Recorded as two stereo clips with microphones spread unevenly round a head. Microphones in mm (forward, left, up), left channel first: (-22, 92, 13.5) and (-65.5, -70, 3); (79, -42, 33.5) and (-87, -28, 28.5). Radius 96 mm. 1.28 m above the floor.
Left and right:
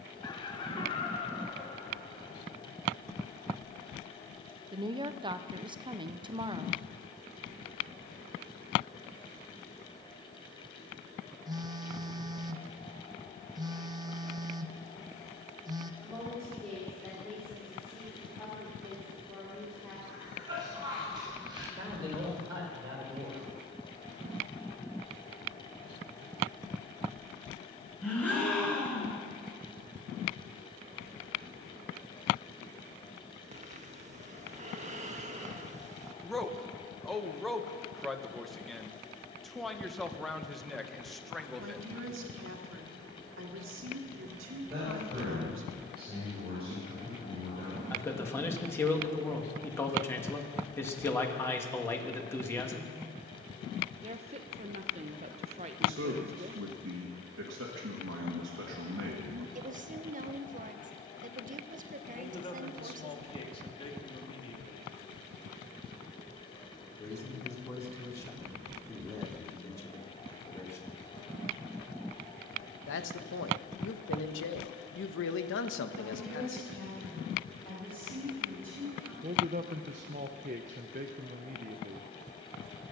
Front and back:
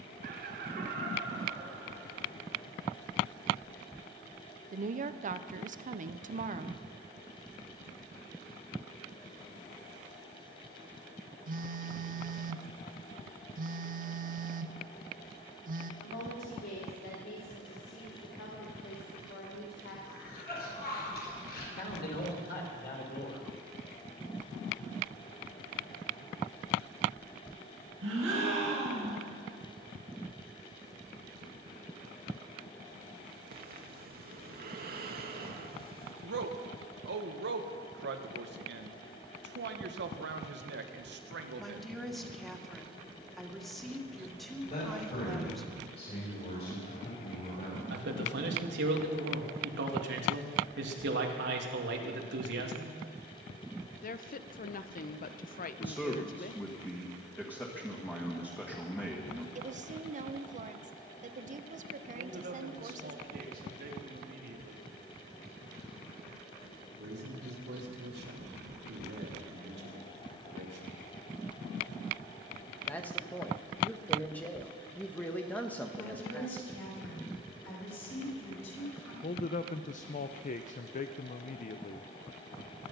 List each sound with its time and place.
0.2 s laughter: 145° left, 1.0 m; by 2.2 s 130° left, 3.5 m
4.7 s a woman speaking: 160° right, 0.8 m
11.5 s a phone buzzing: 165° right, 0.8 m
16.0 s a woman speaking: 10° right, 3 m
20.1 s a cough: 35° right, 4.5 m
21.8 s a man speaking: 30° right, 4 m
28.0 s a gasp: 155° left, 8 m
33.5 s breathing: 155° right, 1.3 m
36.2 s a man speaking: 165° left, 1.5 m
41.6 s a woman speaking: 95° right, 2 m
44.7 s a man speaking: 40° right, 7.5 m
47.9 s a man speaking: 150° left, 2.5 m
54.0 s a woman speaking: 45° right, 0.8 m
55.8 s a man speaking: 85° right, 1.8 m
59.5 s a woman speaking: 145° right, 1.1 m
62.1 s a man speaking: 135° left, 2.5 m
67.0 s a man speaking: 150° left, 3.5 m
72.9 s a man speaking: 75° left, 1.1 m
76.0 s a woman speaking: 5° right, 6 m
79.2 s a man speaking: 50° right, 0.6 m